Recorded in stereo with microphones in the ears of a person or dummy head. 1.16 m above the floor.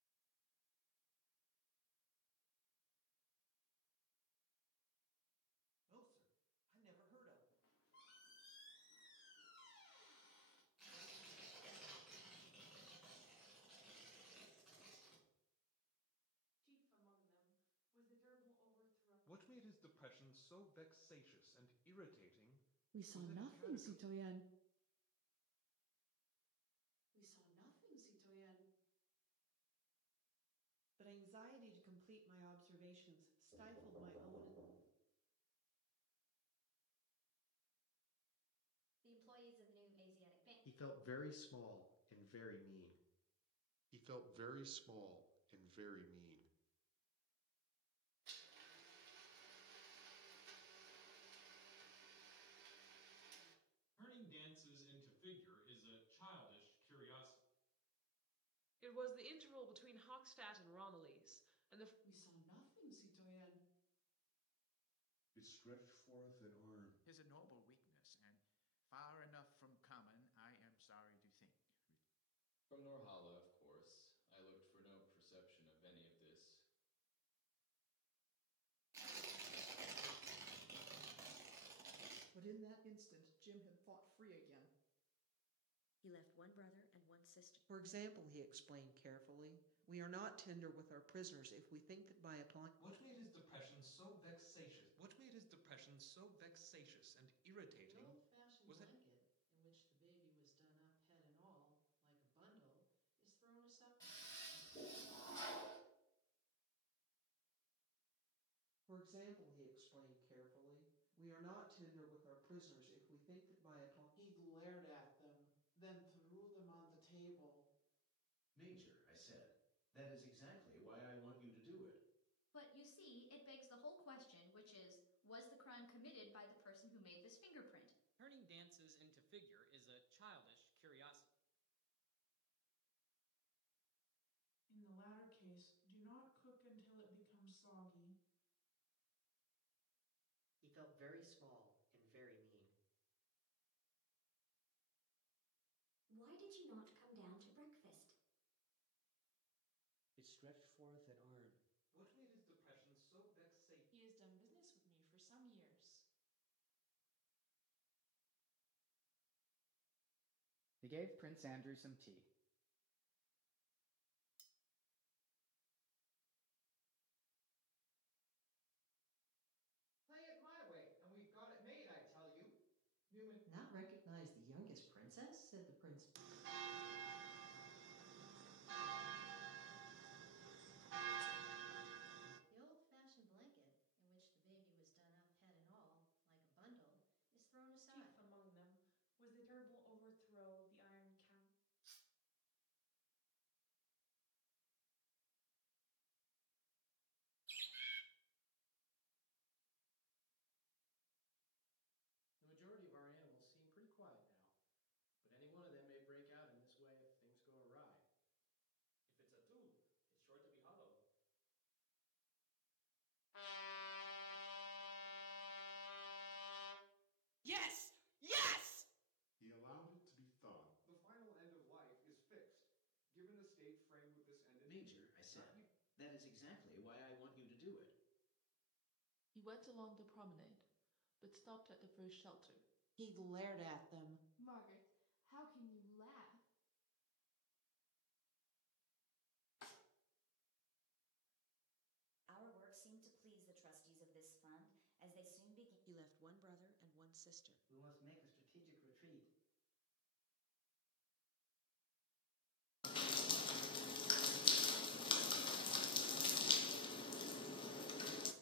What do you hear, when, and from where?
5.9 s a man speaking: 25° right (ahead or behind), 2 m
7.5 s a squeak: 60° left (ahead or behind), 1.3 m
10.8 s tearing paper: 5° left (ahead or behind), 3.5 m
16.6 s a woman speaking: 5° right (ahead or behind), 4 m
19.3 s a man speaking: 5° left (ahead or behind), 0.7 m
22.9 s a woman speaking: 50° right (ahead or behind), 0.5 m
27.1 s a woman speaking: 55° right (ahead or behind), 4 m
31.0 s a woman speaking: 30° right (ahead or behind), 1.4 m
33.5 s knocking: 25° right (ahead or behind), 4 m
39.0 s a woman speaking: 35° right (ahead or behind), 3 m
40.6 s a man speaking: 70° left (ahead or behind), 0.7 m
43.9 s a man speaking: 30° right (ahead or behind), 0.8 m
48.3 s a blender: 60° right (ahead or behind), 1.9 m
54.0 s a man speaking: 15° left (ahead or behind), 4.5 m
58.8 s a woman speaking: 10° right (ahead or behind), 1.0 m
62.0 s a woman speaking: 75° left (ahead or behind), 1.6 m
65.3 s a man speaking: 15° left (ahead or behind), 2.5 m
67.1 s a man speaking: 65° left (ahead or behind), 0.6 m
72.7 s a man speaking: 35° left (ahead or behind), 2.5 m
78.9 s tearing paper: 20° right (ahead or behind), 1.2 m
82.3 s a woman speaking: 40° right (ahead or behind), 0.9 m
86.0 s a woman speaking: 55° left (ahead or behind), 0.6 m
87.7 s a woman speaking: 40° right (ahead or behind), 0.7 m
92.8 s a man speaking: 25° left (ahead or behind), 3.5 m
95.0 s a man speaking: 65° right (ahead or behind), 1.2 m
97.9 s a woman speaking: 35° right (ahead or behind), 3.5 m
104.0 s a toilet flushing: 20° left (ahead or behind), 3.5 m
108.9 s a woman speaking: 20° right (ahead or behind), 1.3 m
114.2 s a woman speaking: 25° left (ahead or behind), 3 m
118.5 s a man speaking: 5° left (ahead or behind), 4.5 m
122.5 s a woman speaking: 70° left (ahead or behind), 1.2 m
128.2 s a man speaking: 50° right (ahead or behind), 0.8 m
134.7 s a woman speaking: 55° left (ahead or behind), 3.5 m
140.6 s a man speaking: 75° right (ahead or behind), 3 m
146.1 s a woman speaking: 70° right (ahead or behind), 3 m
150.2 s a man speaking: 20° right (ahead or behind), 0.8 m
151.9 s a man speaking: 45° right (ahead or behind), 5 m
153.9 s a woman speaking: 40° right (ahead or behind), 2 m
160.8 s a man speaking: 15° right (ahead or behind), 0.5 m
164.4 s cutlery clinking: 15° right (ahead or behind), 0.8 m
170.1 s a woman speaking: 15° right (ahead or behind), 3.5 m
173.5 s a woman speaking: 70° right (ahead or behind), 1.1 m
176.2 s a bell: 65° right (ahead or behind), 0.8 m
182.5 s a woman speaking: 60° right (ahead or behind), 3 m
187.9 s a woman speaking: 45° left (ahead or behind), 3 m
191.8 s cutlery clinking: 60° right (ahead or behind), 2 m
197.5 s a bird: 20° right (ahead or behind), 0.8 m
202.4 s a man speaking: 65° left (ahead or behind), 1.6 m
209.1 s a man speaking: 50° right (ahead or behind), 3.5 m
213.3 s a trumpet: 70° left (ahead or behind), 1.3 m
217.4 s a shout: 15° right (ahead or behind), 0.6 m
219.4 s a man speaking: 65° left (ahead or behind), 1.6 m
220.8 s a man speaking: 35° right (ahead or behind), 2.5 m
224.7 s a man speaking: 50° left (ahead or behind), 1.8 m
229.3 s a woman speaking: centre (ahead or behind), 1.0 m
233.0 s a woman speaking: 20° right (ahead or behind), 0.6 m
234.4 s a woman speaking: 85° left, 1.0 m
239.6 s a drawer: 75° left (ahead or behind), 1.5 m
242.3 s a woman speaking: 30° right (ahead or behind), 1.6 m
245.9 s a woman speaking: 20° right (ahead or behind), 0.6 m
247.7 s a man speaking: 30° right (ahead or behind), 3.5 m
252.8 s dripping: 20° left (ahead or behind), 0.5 m